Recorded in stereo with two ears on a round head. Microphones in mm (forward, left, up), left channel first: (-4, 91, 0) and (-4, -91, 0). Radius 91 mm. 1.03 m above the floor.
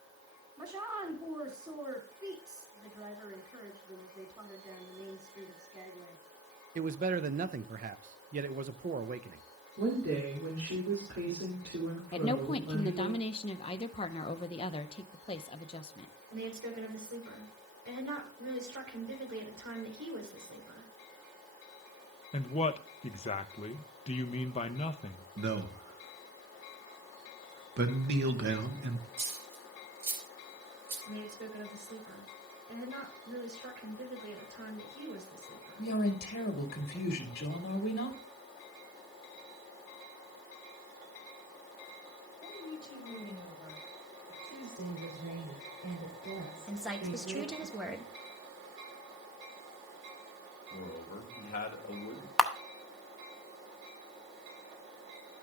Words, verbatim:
Push on, poor sore feet, the driver encouraged them as they plundered down the main street of Skagway. It was better than nothing, perhaps, yet it was a poor awakening. One day, when she was pacing to and fro... At no point can the domination of either partner over the other take the place of adjustment. They had spoken of the sleeper. It had not really struck him vividly at the time that he was the sleeper. And what, exactly, do you mean by nothing? No. But kneel down and... They had spoken of the sleeper. It had not really struck him vividly at the time that he was the sleeper. We are in terrible confusion, John, are we not? And Sykes was true to his word. Moreover, he had a wood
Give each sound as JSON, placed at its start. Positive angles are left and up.
{"t": 0.6, "sound": "a woman speaking", "side_deg": -20, "distance_m": 3.0}
{"t": 6.8, "sound": "a man speaking", "side_deg": -40, "distance_m": 0.5}
{"t": 9.8, "sound": "a woman speaking", "side_deg": -55, "distance_m": 3.0}
{"t": 12.1, "sound": "a woman speaking", "side_deg": 30, "distance_m": 0.6}
{"t": 16.3, "sound": "a woman speaking", "side_deg": -65, "distance_m": 4.0}
{"t": 22.3, "sound": "a man speaking", "side_deg": 30, "distance_m": 0.7}
{"t": 25.4, "sound": "a man speaking", "side_deg": -55, "distance_m": 1.4}
{"t": 29.2, "sound": "a dropped coin", "side_deg": -30, "distance_m": 4.5}
{"t": 31.1, "sound": "a woman speaking", "side_deg": -55, "distance_m": 3.5}
{"t": 35.8, "sound": "a woman speaking", "side_deg": 50, "distance_m": 2.0}
{"t": 42.4, "sound": "a woman speaking", "side_deg": -30, "distance_m": 5.5}
{"t": 44.4, "sound": "a woman speaking", "side_deg": -80, "distance_m": 3.0}
{"t": 46.7, "sound": "a woman speaking", "side_deg": -5, "distance_m": 1.4}
{"t": 50.7, "sound": "a man speaking", "side_deg": 45, "distance_m": 2.0}
{"t": 52.4, "sound": "a camera shutter", "side_deg": 0, "distance_m": 0.7}